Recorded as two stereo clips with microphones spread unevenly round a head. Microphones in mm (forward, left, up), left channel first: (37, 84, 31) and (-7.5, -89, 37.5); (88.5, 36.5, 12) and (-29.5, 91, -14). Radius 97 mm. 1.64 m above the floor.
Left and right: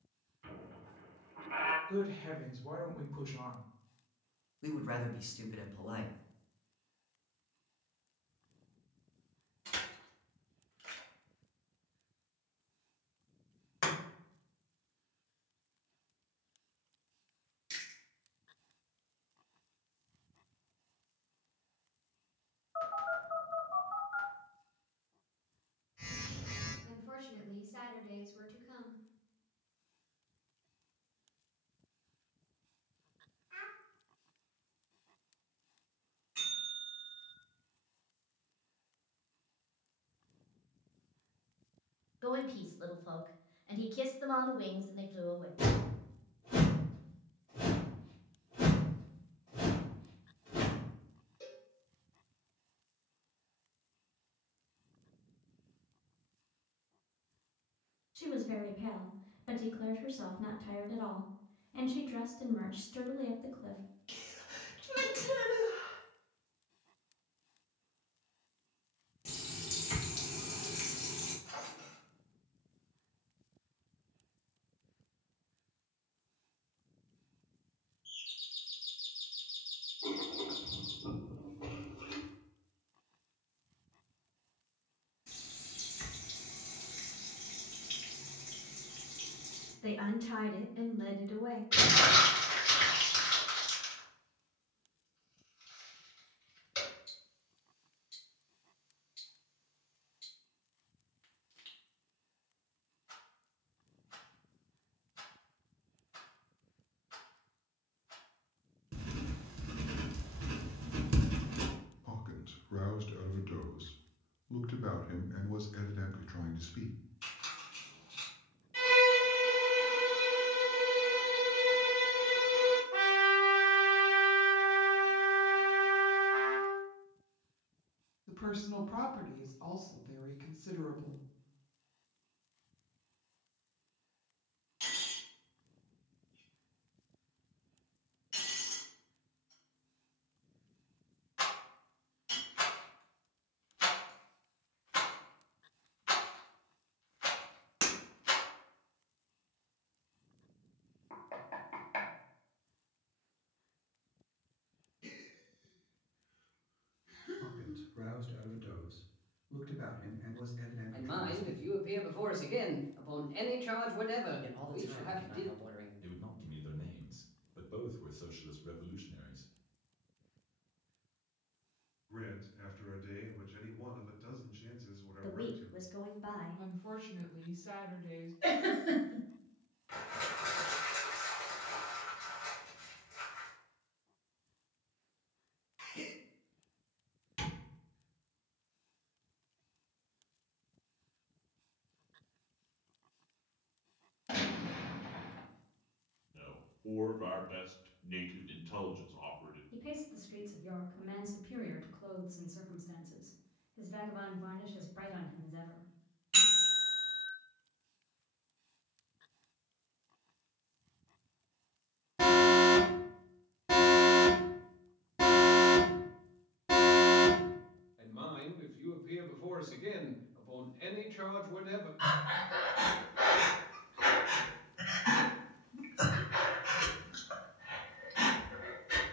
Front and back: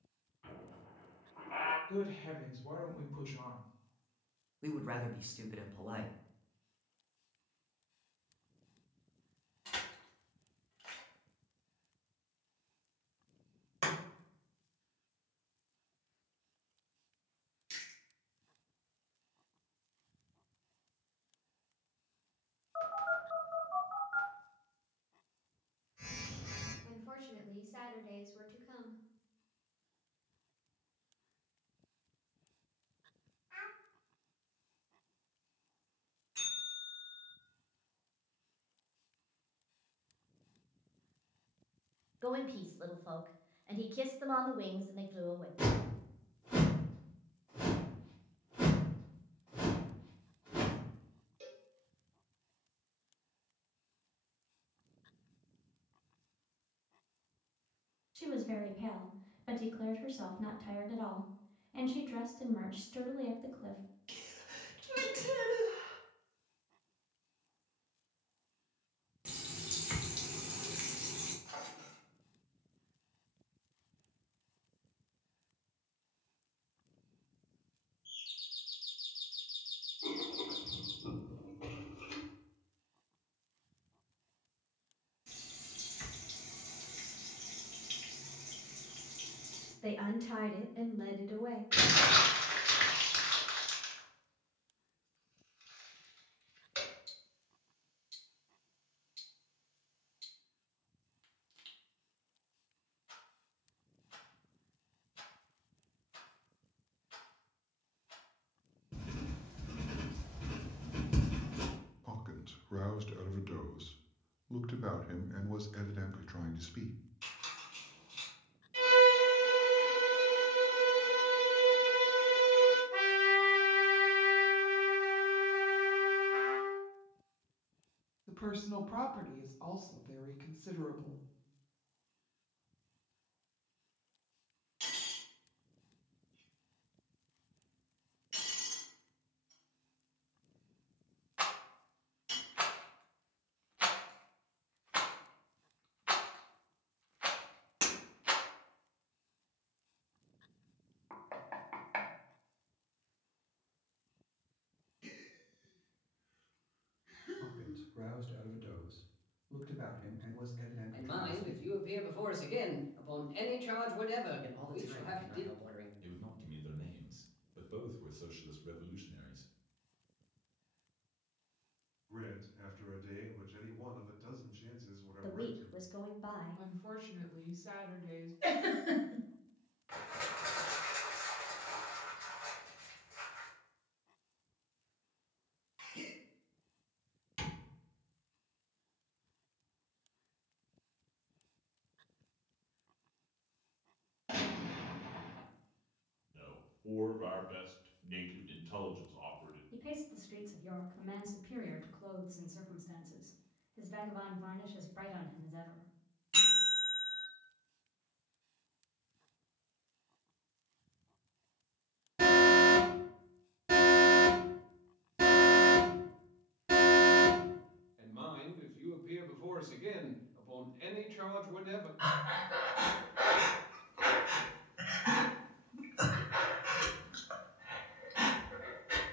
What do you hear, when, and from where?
0.4 s a squeak: 85° right, 0.7 m
1.9 s a woman speaking: 5° left, 0.7 m
4.6 s a man speaking: 75° left, 0.7 m
9.7 s crushing: 95° right, 0.9 m
13.8 s chopping: 120° left, 1.2 m
17.7 s chewing: 160° right, 0.6 m
22.8 s a phone buzzing: 65° left, 2.0 m
26.8 s a woman speaking: 65° left, 1.3 m
33.5 s a child speaking: 70° left, 1.7 m
36.4 s a bell: 150° right, 1.1 m
42.2 s a woman speaking: 75° left, 0.6 m
45.6 s a whoosh: 65° left, 1.3 m
51.4 s a cowbell: 140° left, 0.7 m
58.1 s a woman speaking: 65° left, 1.6 m
64.1 s a sneeze: 140° left, 0.8 m
69.2 s a running tap: 60° left, 0.7 m
71.5 s a drawer: 95° left, 1.1 m
78.0 s a doorbell: 40° left, 0.9 m
80.0 s writing: 10° left, 0.7 m
85.3 s a running tap: 125° left, 1.4 m
89.8 s a woman speaking: 60° left, 1.0 m
91.7 s crumpling: 75° left, 1.9 m
97.1 s ticking: 135° left, 0.9 m
101.2 s a pop: 145° left, 0.7 m
103.1 s a rattle: 5° left, 1.1 m
108.9 s writing: 120° right, 0.5 m
112.0 s a man speaking: 65° left, 0.5 m
117.2 s a squeak: 50° left, 1.9 m
118.7 s a violin: 125° left, 1.3 m
122.9 s a trumpet: 150° left, 1.1 m
128.3 s a woman speaking: 55° left, 0.7 m
134.8 s cutlery clinking: 125° left, 1.5 m
141.4 s a rattle: 70° left, 0.7 m
147.8 s breaking glass: 145° right, 0.9 m
151.1 s knocking: 65° left, 0.6 m
155.0 s a gasp: 35° left, 0.8 m
157.4 s a man speaking: 95° left, 1.0 m
160.9 s a man speaking: 5° right, 0.9 m
164.4 s a man speaking: 165° right, 0.5 m
166.0 s a man speaking: 155° left, 0.7 m
172.1 s a man speaking: 90° left, 1.3 m
175.2 s a woman speaking: 35° left, 0.6 m
176.6 s a woman speaking: 80° left, 1.3 m
178.4 s a giggle: 130° left, 1.7 m
179.9 s crushing: 75° left, 1.4 m
185.8 s a gasp: 110° left, 0.7 m
187.4 s tapping: 130° left, 1.7 m
194.3 s a gunshot: 125° left, 1.5 m
196.3 s a man speaking: 135° left, 1.2 m
199.7 s a woman speaking: 85° left, 1.1 m
206.3 s a bell: 145° right, 0.7 m
212.2 s an alarm: 150° left, 0.8 m
218.0 s a man speaking: 140° left, 0.8 m
222.0 s breathing: 75° left, 0.9 m